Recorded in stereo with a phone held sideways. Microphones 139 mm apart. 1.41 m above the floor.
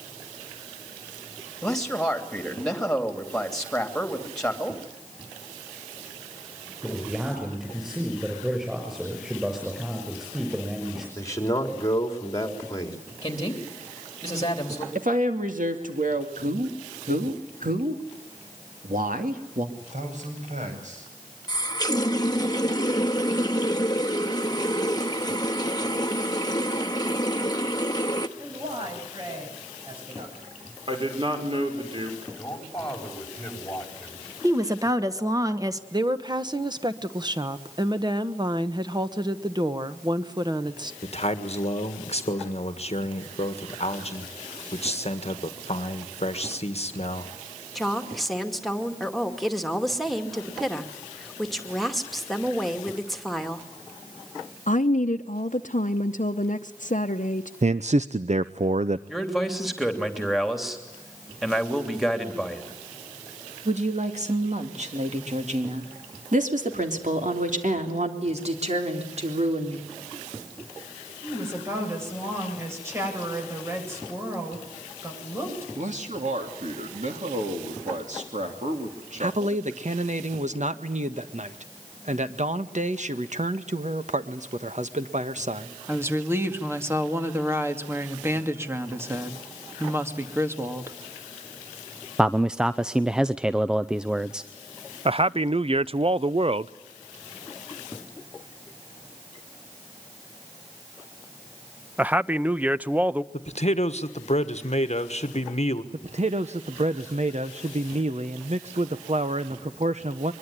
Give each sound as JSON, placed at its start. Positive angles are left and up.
{"t": 1.6, "sound": "a man speaking", "side_deg": 5, "distance_m": 2.5}
{"t": 6.8, "sound": "a man speaking", "side_deg": -5, "distance_m": 6.0}
{"t": 11.2, "sound": "a man speaking", "side_deg": 25, "distance_m": 3.5}
{"t": 13.2, "sound": "a woman speaking", "side_deg": 25, "distance_m": 3.5}
{"t": 14.9, "sound": "a woman speaking", "side_deg": -75, "distance_m": 2.0}
{"t": 16.4, "sound": "a man speaking", "side_deg": -85, "distance_m": 3.0}
{"t": 19.8, "sound": "a man speaking", "side_deg": -60, "distance_m": 8.5}
{"t": 21.5, "sound": "a running tap", "side_deg": 30, "distance_m": 1.0}
{"t": 28.4, "sound": "a man speaking", "side_deg": -40, "distance_m": 8.5}
{"t": 30.9, "sound": "a man speaking", "side_deg": -40, "distance_m": 5.0}
{"t": 32.4, "sound": "a man speaking", "side_deg": 5, "distance_m": 9.0}
{"t": 34.4, "sound": "a woman speaking", "side_deg": -25, "distance_m": 1.4}
{"t": 35.9, "sound": "a woman speaking", "side_deg": -30, "distance_m": 1.2}
{"t": 41.0, "sound": "a man speaking", "side_deg": 50, "distance_m": 1.7}
{"t": 47.8, "sound": "a woman speaking", "side_deg": 0, "distance_m": 2.0}
{"t": 54.7, "sound": "a woman speaking", "side_deg": 65, "distance_m": 0.8}
{"t": 57.6, "sound": "a man speaking", "side_deg": -55, "distance_m": 0.6}
{"t": 59.1, "sound": "a man speaking", "side_deg": 0, "distance_m": 3.0}
{"t": 63.6, "sound": "a woman speaking", "side_deg": -55, "distance_m": 2.5}
{"t": 66.3, "sound": "a woman speaking", "side_deg": -65, "distance_m": 3.0}
{"t": 68.2, "sound": "a woman speaking", "side_deg": -50, "distance_m": 4.0}
{"t": 71.2, "sound": "a woman speaking", "side_deg": -20, "distance_m": 8.0}
{"t": 75.8, "sound": "a man speaking", "side_deg": -60, "distance_m": 3.0}
{"t": 79.2, "sound": "a man speaking", "side_deg": -60, "distance_m": 1.3}
{"t": 85.9, "sound": "a woman speaking", "side_deg": -20, "distance_m": 2.0}
{"t": 92.2, "sound": "a man speaking", "side_deg": -5, "distance_m": 0.5}
{"t": 95.0, "sound": "a man speaking", "side_deg": -45, "distance_m": 0.6}
{"t": 102.0, "sound": "a man speaking", "side_deg": -10, "distance_m": 0.7}
{"t": 103.3, "sound": "a man speaking", "side_deg": 50, "distance_m": 1.5}
{"t": 105.9, "sound": "a man speaking", "side_deg": -55, "distance_m": 0.9}